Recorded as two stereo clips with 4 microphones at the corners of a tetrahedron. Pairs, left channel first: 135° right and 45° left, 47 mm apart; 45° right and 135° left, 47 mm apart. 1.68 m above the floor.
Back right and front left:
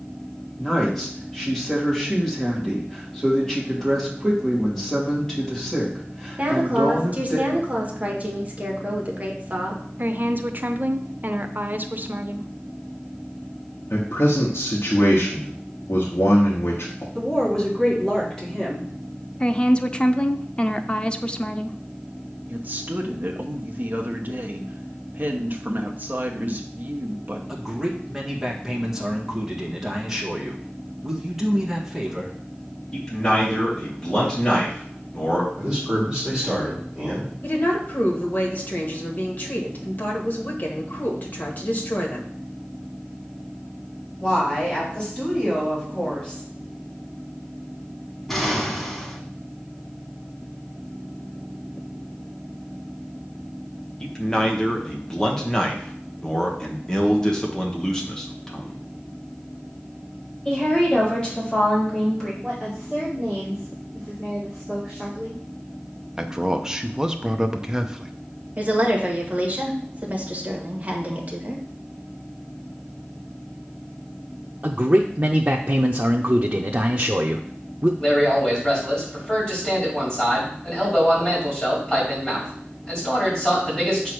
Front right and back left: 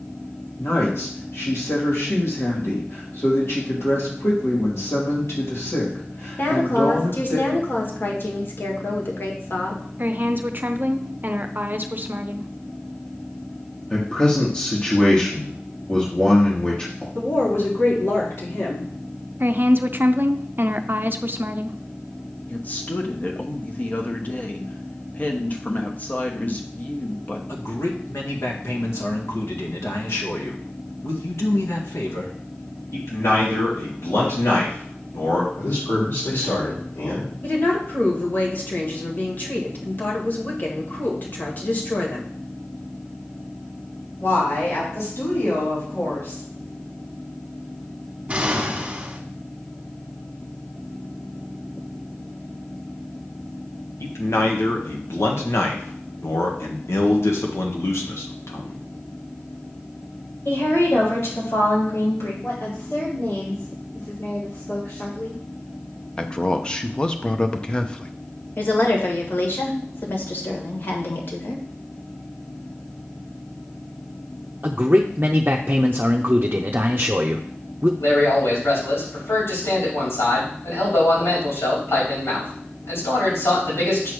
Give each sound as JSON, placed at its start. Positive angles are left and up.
{"t": 0.6, "sound": "a woman speaking", "azimuth_deg": -55, "distance_m": 2.5}
{"t": 6.4, "sound": "a woman speaking", "azimuth_deg": -10, "distance_m": 1.8}
{"t": 10.0, "sound": "a woman speaking", "azimuth_deg": 90, "distance_m": 0.6}
{"t": 13.9, "sound": "a man speaking", "azimuth_deg": -110, "distance_m": 1.2}
{"t": 17.1, "sound": "a woman speaking", "azimuth_deg": -60, "distance_m": 3.0}
{"t": 19.4, "sound": "a woman speaking", "azimuth_deg": 165, "distance_m": 0.5}
{"t": 22.5, "sound": "a woman speaking", "azimuth_deg": 5, "distance_m": 1.1}
{"t": 27.5, "sound": "a man speaking", "azimuth_deg": -35, "distance_m": 1.7}
{"t": 32.9, "sound": "a man speaking", "azimuth_deg": -60, "distance_m": 2.5}
{"t": 35.6, "sound": "a man speaking", "azimuth_deg": -30, "distance_m": 3.0}
{"t": 37.4, "sound": "a woman speaking", "azimuth_deg": -90, "distance_m": 1.9}
{"t": 44.2, "sound": "a woman speaking", "azimuth_deg": -60, "distance_m": 4.5}
{"t": 48.3, "sound": "an explosion", "azimuth_deg": 150, "distance_m": 1.3}
{"t": 54.0, "sound": "a man speaking", "azimuth_deg": -60, "distance_m": 1.6}
{"t": 60.5, "sound": "a woman speaking", "azimuth_deg": -60, "distance_m": 4.0}
{"t": 62.4, "sound": "a woman speaking", "azimuth_deg": -30, "distance_m": 2.5}
{"t": 66.2, "sound": "a man speaking", "azimuth_deg": -10, "distance_m": 0.6}
{"t": 68.6, "sound": "a woman speaking", "azimuth_deg": -10, "distance_m": 1.9}
{"t": 74.6, "sound": "a man speaking", "azimuth_deg": 85, "distance_m": 0.6}
{"t": 78.0, "sound": "a man speaking", "azimuth_deg": -60, "distance_m": 5.0}